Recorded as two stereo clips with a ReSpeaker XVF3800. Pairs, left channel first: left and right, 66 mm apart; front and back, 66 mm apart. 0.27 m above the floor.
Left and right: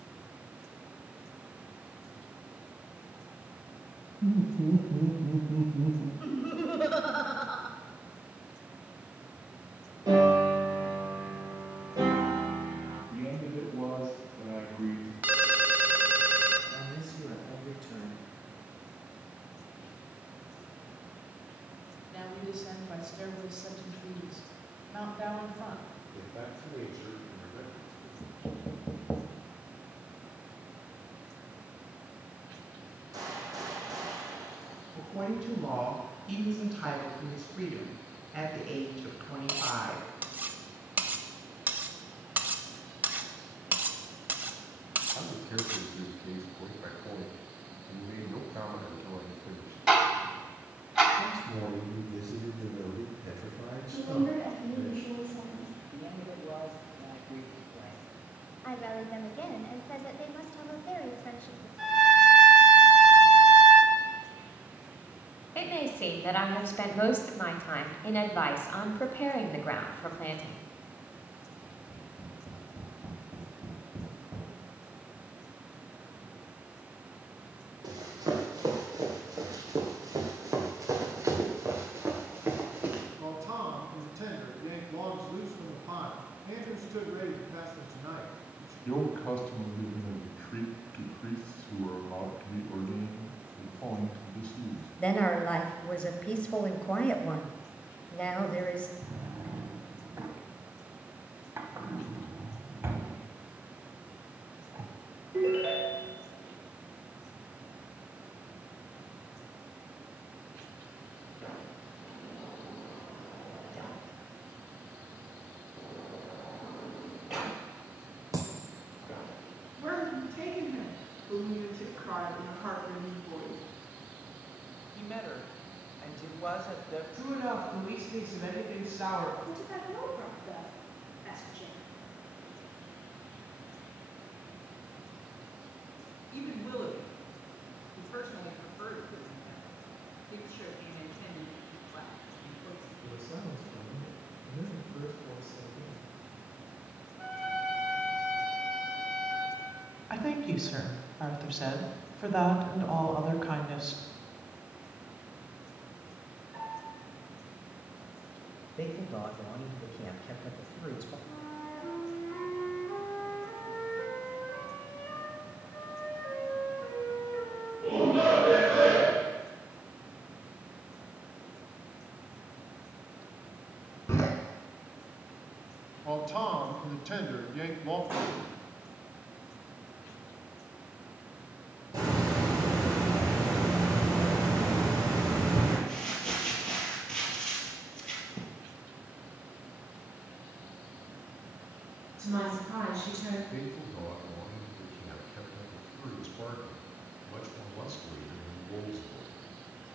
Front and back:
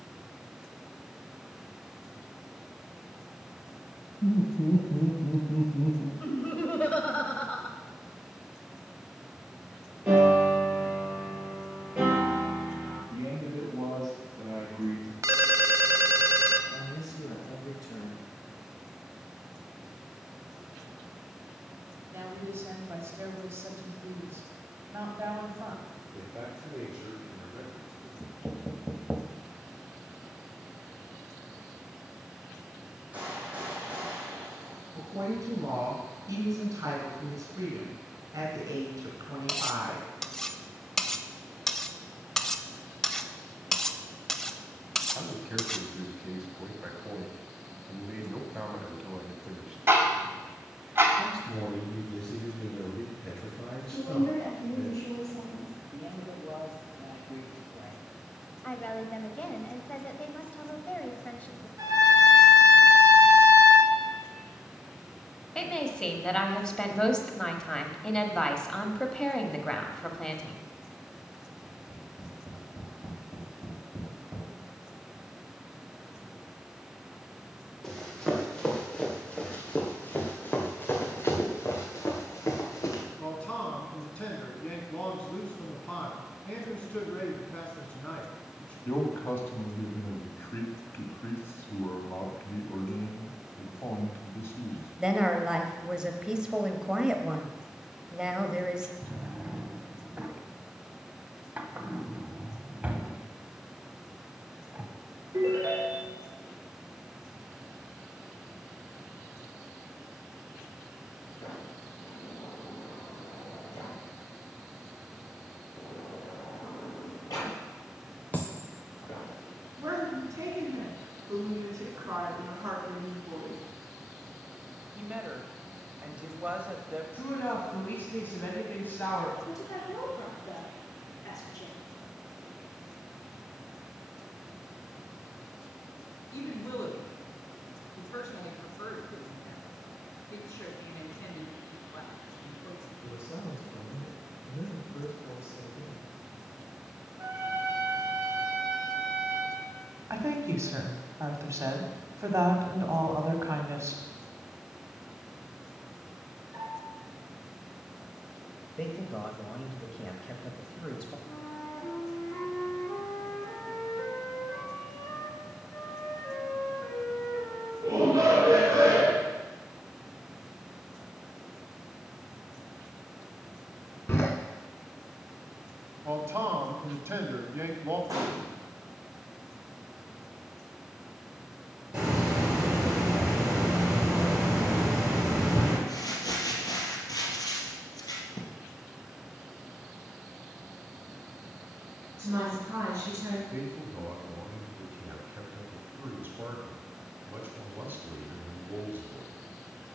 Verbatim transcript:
Descend by stairways set in trees. Mount down in front. Get back to nature and remember. According to law, he is entitled to his freedom at the age of twenty-five. I was careful through the case point by point, and he made no comment until I had finished. Next morning, we visited the noted petrified stone. He lingered after the usual seconds. The end of it was that I agreed to play. I rallied them again and said that they must have a very friendship. It may seem that I have spent most of my time in advice on preparing the ground for planting. The old custom of giving them a treat to priests who are about to be ordained had fallen to disuse. Then our life was a peaceful and quiet one. Now there is... The lunatic cried in a heart-rending voice. He met her, and it was at the... True enough, the least thinks of anything sour. What did that know from, though? asked Jim. Even Willoughby, who personally preferred prison death, didn't show the intended to keep black and close. It sounds funny, and then the first voice said it. I thank you, sir, Arthur said, for that and all other kindness. Faithful dog belonging to the camp kept up the fruits. While Tom and the tender yanked loftily. To my surprise, she turned. Faithful dog belonging to the camp kept up with furious barking, much more lustily than the wolves would.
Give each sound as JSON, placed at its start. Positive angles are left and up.
{"t": 4.2, "sound": "laughter", "azimuth_deg": -20, "distance_m": 1.6}
{"t": 6.2, "sound": "laughter", "azimuth_deg": 5, "distance_m": 1.2}
{"t": 10.1, "sound": "a piano", "azimuth_deg": -110, "distance_m": 4.5}
{"t": 13.1, "sound": "a man speaking", "azimuth_deg": -155, "distance_m": 5.0}
{"t": 15.2, "sound": "a ringtone", "azimuth_deg": -145, "distance_m": 0.6}
{"t": 16.7, "sound": "a man speaking", "azimuth_deg": -5, "distance_m": 4.0}
{"t": 22.1, "sound": "a woman speaking", "azimuth_deg": -165, "distance_m": 1.7}
{"t": 26.1, "sound": "a man speaking", "azimuth_deg": -110, "distance_m": 5.5}
{"t": 28.2, "sound": "knocking", "azimuth_deg": 120, "distance_m": 0.6}
{"t": 33.1, "sound": "a gunshot", "azimuth_deg": -110, "distance_m": 3.0}
{"t": 35.0, "sound": "a woman speaking", "azimuth_deg": -160, "distance_m": 2.5}
{"t": 39.5, "sound": "cutlery clinking", "azimuth_deg": -75, "distance_m": 0.6}
{"t": 45.1, "sound": "a man speaking", "azimuth_deg": -100, "distance_m": 1.4}
{"t": 49.9, "sound": "ticking", "azimuth_deg": -165, "distance_m": 1.6}
{"t": 51.2, "sound": "a man speaking", "azimuth_deg": -80, "distance_m": 4.0}
{"t": 53.9, "sound": "a woman speaking", "azimuth_deg": 20, "distance_m": 5.0}
{"t": 55.9, "sound": "a man speaking", "azimuth_deg": -115, "distance_m": 6.0}
{"t": 58.6, "sound": "a woman speaking", "azimuth_deg": 45, "distance_m": 1.0}
{"t": 61.8, "sound": "a trumpet", "azimuth_deg": -170, "distance_m": 3.0}
{"t": 65.5, "sound": "a woman speaking", "azimuth_deg": 65, "distance_m": 1.1}
{"t": 71.6, "sound": "tapping", "azimuth_deg": -130, "distance_m": 6.0}
{"t": 77.8, "sound": "running footsteps", "azimuth_deg": -85, "distance_m": 3.5}
{"t": 83.2, "sound": "a man speaking", "azimuth_deg": -70, "distance_m": 2.5}
{"t": 88.8, "sound": "a man speaking", "azimuth_deg": 30, "distance_m": 1.9}
{"t": 95.0, "sound": "a woman speaking", "azimuth_deg": 125, "distance_m": 1.0}
{"t": 99.0, "sound": "a drawer", "azimuth_deg": -120, "distance_m": 0.9}
{"t": 105.3, "sound": "a ringtone", "azimuth_deg": -145, "distance_m": 3.5}
{"t": 111.4, "sound": "a sliding door", "azimuth_deg": -10, "distance_m": 5.5}
{"t": 118.3, "sound": "a dropped coin", "azimuth_deg": -65, "distance_m": 1.8}
{"t": 119.8, "sound": "a woman speaking", "azimuth_deg": -145, "distance_m": 2.5}
{"t": 125.0, "sound": "a woman speaking", "azimuth_deg": 150, "distance_m": 1.0}
{"t": 127.1, "sound": "a woman speaking", "azimuth_deg": -45, "distance_m": 2.0}
{"t": 129.5, "sound": "a woman speaking", "azimuth_deg": -15, "distance_m": 4.5}
{"t": 136.3, "sound": "a woman speaking", "azimuth_deg": 35, "distance_m": 2.5}
{"t": 143.0, "sound": "a man speaking", "azimuth_deg": -40, "distance_m": 3.5}
{"t": 147.2, "sound": "a trumpet", "azimuth_deg": 175, "distance_m": 2.0}
{"t": 150.1, "sound": "a woman speaking", "azimuth_deg": -170, "distance_m": 1.5}
{"t": 156.5, "sound": "a piano", "azimuth_deg": -150, "distance_m": 3.5}
{"t": 158.8, "sound": "a man speaking", "azimuth_deg": 55, "distance_m": 1.0}
{"t": 161.3, "sound": "a flute", "azimuth_deg": 25, "distance_m": 2.5}
{"t": 167.8, "sound": "a shout", "azimuth_deg": -155, "distance_m": 2.5}
{"t": 174.1, "sound": "a door slam", "azimuth_deg": 45, "distance_m": 1.5}
{"t": 176.0, "sound": "a man speaking", "azimuth_deg": 180, "distance_m": 1.2}
{"t": 178.1, "sound": "a gunshot", "azimuth_deg": -145, "distance_m": 4.5}
{"t": 181.9, "sound": "a hiss", "azimuth_deg": -105, "distance_m": 5.0}
{"t": 185.9, "sound": "crumpling", "azimuth_deg": 15, "distance_m": 2.0}
{"t": 192.2, "sound": "a woman speaking", "azimuth_deg": -125, "distance_m": 3.5}
{"t": 193.5, "sound": "a man speaking", "azimuth_deg": -175, "distance_m": 1.6}